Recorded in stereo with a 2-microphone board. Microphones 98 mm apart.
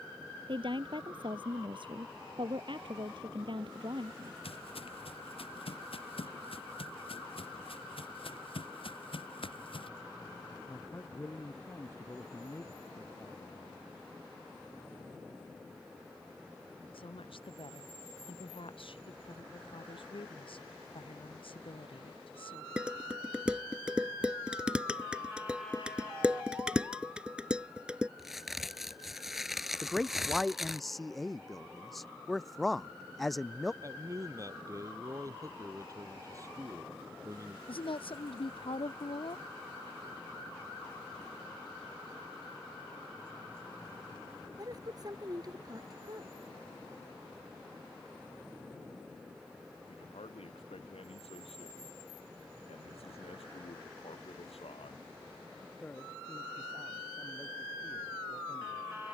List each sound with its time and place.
0.5 s a woman speaking: 55° right (ahead or behind)
4.4 s footsteps: 70° left (ahead or behind); by 9.9 s 65° left (ahead or behind)
10.7 s a man speaking: 25° left (ahead or behind)
16.9 s a woman speaking: 60° left (ahead or behind)
22.8 s dishes clattering: 10° right (ahead or behind)
28.2 s a crack: 5° right (ahead or behind)
29.8 s a man speaking: centre (ahead or behind)
33.8 s a man speaking: 30° right (ahead or behind)
37.7 s a woman speaking: 60° left (ahead or behind)
44.6 s a woman speaking: 40° right (ahead or behind)
49.9 s a man speaking: 80° left
55.6 s a man speaking: 15° left (ahead or behind)